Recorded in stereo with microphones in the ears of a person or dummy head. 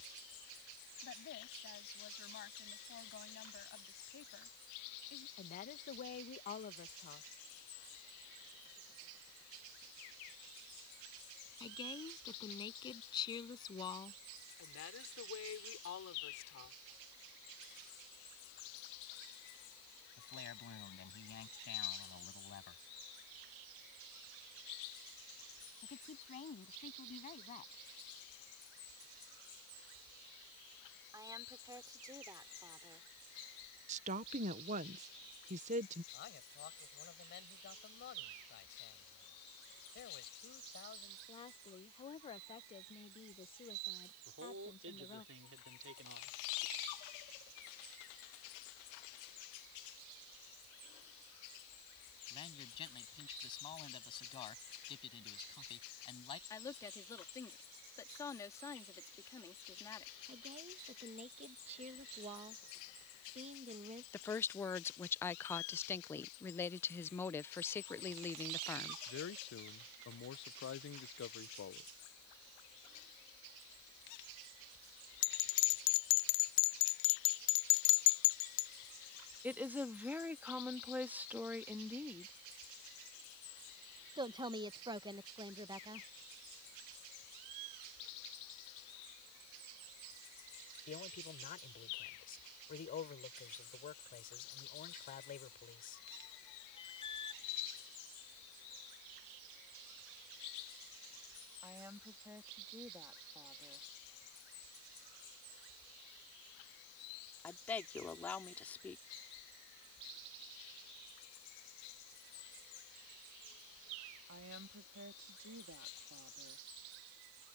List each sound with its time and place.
1.0 s a woman speaking: 55° left (ahead or behind)
5.4 s a woman speaking: 50° left (ahead or behind)
11.6 s a woman speaking: 25° left (ahead or behind)
14.6 s a woman speaking: 80° left
20.2 s a man speaking: 65° left (ahead or behind)
25.8 s a woman speaking: 40° left (ahead or behind)
31.1 s a woman speaking: 20° right (ahead or behind)
33.9 s a woman speaking: 40° right (ahead or behind)
36.1 s a man speaking: 55° left (ahead or behind)
41.3 s a woman speaking: 30° left (ahead or behind)
44.2 s a man speaking: 70° right (ahead or behind)
52.3 s a man speaking: 25° left (ahead or behind)
56.5 s a woman speaking: 15° left (ahead or behind)
60.3 s a woman speaking: 35° right (ahead or behind)
64.1 s a woman speaking: 15° left (ahead or behind)
69.1 s a man speaking: 65° left (ahead or behind)
75.2 s a bell: 65° left (ahead or behind)
79.4 s a woman speaking: 10° right (ahead or behind)
84.2 s a woman speaking: 25° right (ahead or behind)
90.9 s a man speaking: 45° left (ahead or behind)
96.8 s an alarm: 30° left (ahead or behind)
101.6 s a woman speaking: 10° right (ahead or behind)
107.4 s a woman speaking: 10° left (ahead or behind)
114.3 s a woman speaking: 80° right